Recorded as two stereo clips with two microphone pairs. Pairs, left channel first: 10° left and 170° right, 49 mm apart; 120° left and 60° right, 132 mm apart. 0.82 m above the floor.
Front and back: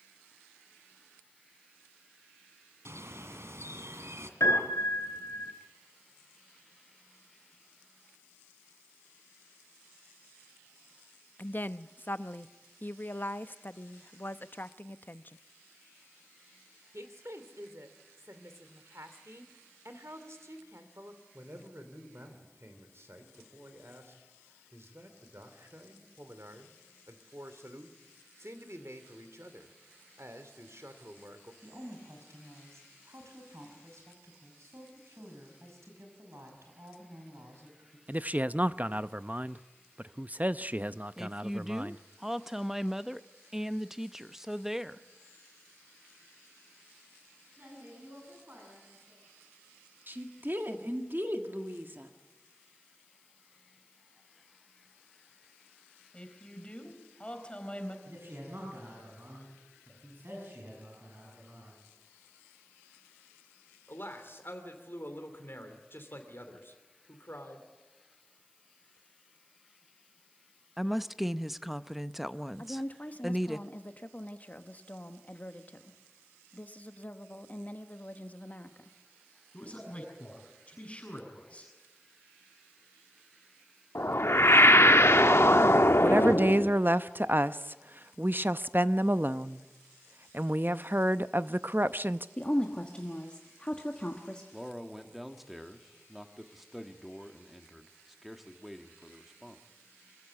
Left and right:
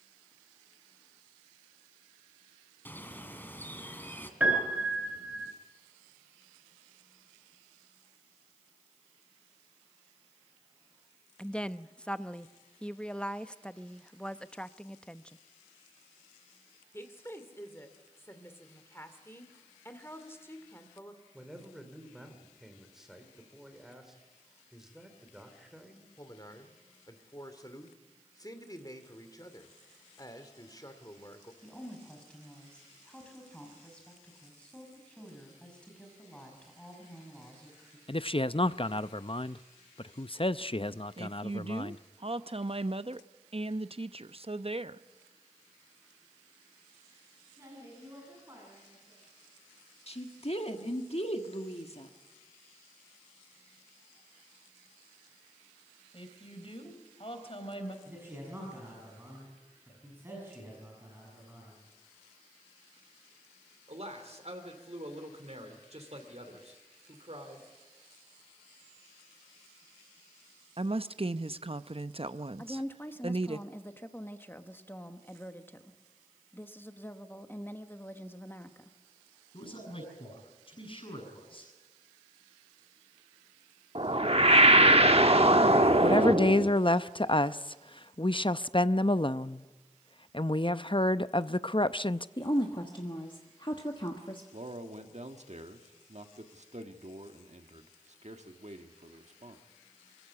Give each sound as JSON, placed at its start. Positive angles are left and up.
{"t": 2.9, "sound": "a bird", "azimuth_deg": -165, "distance_m": 1.8}
{"t": 4.4, "sound": "a piano", "azimuth_deg": 20, "distance_m": 4.5}
{"t": 11.4, "sound": "a woman speaking", "azimuth_deg": 45, "distance_m": 0.6}
{"t": 16.9, "sound": "a woman speaking", "azimuth_deg": -170, "distance_m": 2.0}
{"t": 21.3, "sound": "a man speaking", "azimuth_deg": -145, "distance_m": 3.5}
{"t": 26.2, "sound": "a man speaking", "azimuth_deg": 180, "distance_m": 2.0}
{"t": 31.6, "sound": "a woman speaking", "azimuth_deg": -155, "distance_m": 6.0}
{"t": 38.1, "sound": "a man speaking", "azimuth_deg": 145, "distance_m": 0.5}
{"t": 41.2, "sound": "a woman speaking", "azimuth_deg": -90, "distance_m": 0.6}
{"t": 47.6, "sound": "a woman speaking", "azimuth_deg": -125, "distance_m": 9.0}
{"t": 50.1, "sound": "a woman speaking", "azimuth_deg": 155, "distance_m": 1.8}
{"t": 56.1, "sound": "a woman speaking", "azimuth_deg": 80, "distance_m": 3.5}
{"t": 58.0, "sound": "a man speaking", "azimuth_deg": -130, "distance_m": 6.5}
{"t": 63.9, "sound": "a man speaking", "azimuth_deg": -25, "distance_m": 2.5}
{"t": 70.8, "sound": "a woman speaking", "azimuth_deg": -85, "distance_m": 0.6}
{"t": 72.6, "sound": "a woman speaking", "azimuth_deg": 55, "distance_m": 1.3}
{"t": 79.5, "sound": "a man speaking", "azimuth_deg": 75, "distance_m": 7.0}
{"t": 84.0, "sound": "a whoosh", "azimuth_deg": -15, "distance_m": 0.9}
{"t": 86.0, "sound": "a woman speaking", "azimuth_deg": 160, "distance_m": 0.6}
{"t": 92.4, "sound": "a woman speaking", "azimuth_deg": 75, "distance_m": 1.4}
{"t": 94.5, "sound": "a man speaking", "azimuth_deg": -85, "distance_m": 1.5}